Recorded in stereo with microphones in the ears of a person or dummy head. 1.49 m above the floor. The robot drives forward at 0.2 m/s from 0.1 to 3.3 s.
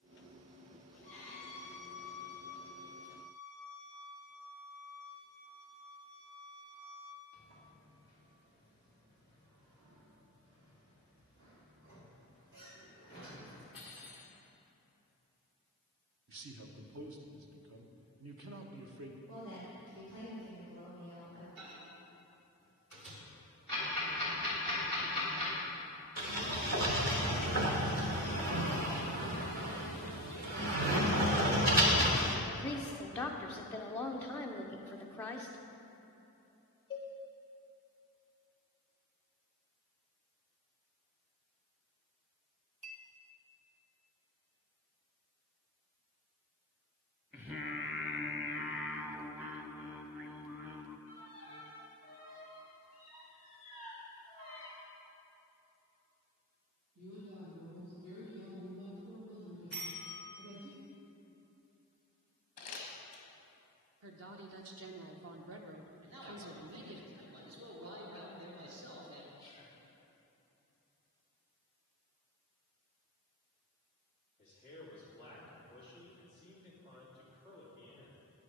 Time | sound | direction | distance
1.0 | a violin | 35° right (ahead or behind) | 2.5 m
7.3 | a sliding door | 65° right (ahead or behind) | 3 m
13.7 | cutlery clinking | 5° right (ahead or behind) | 1.7 m
16.3 | a man speaking | 70° right (ahead or behind) | 0.9 m
19.3 | a woman speaking | 40° right (ahead or behind) | 1.6 m
21.6 | a microwave | 75° right (ahead or behind) | 1.9 m
23.7 | ticking | 50° right (ahead or behind) | 2.5 m
26.2 | a sliding door | 45° right (ahead or behind) | 1.0 m
32.5 | a woman speaking | 15° left (ahead or behind) | 0.7 m
36.9 | a cowbell | 20° left (ahead or behind) | 0.9 m
42.8 | a clink | 55° right (ahead or behind) | 1.5 m
47.3 | singing | 10° right (ahead or behind) | 0.6 m
51.1 | a violin | 25° right (ahead or behind) | 1.6 m
57.0 | a woman speaking | 50° right (ahead or behind) | 2.5 m
59.7 | a bell | 50° right (ahead or behind) | 2 m
62.6 | crumpling | 40° left (ahead or behind) | 1.2 m
64.0 | a woman speaking | 70° right (ahead or behind) | 0.9 m
66.0 | a man speaking | 80° right | 1.4 m
69.4 | whispering | 20° right (ahead or behind) | 1.8 m
74.4 | a man speaking | 20° right (ahead or behind) | 2.5 m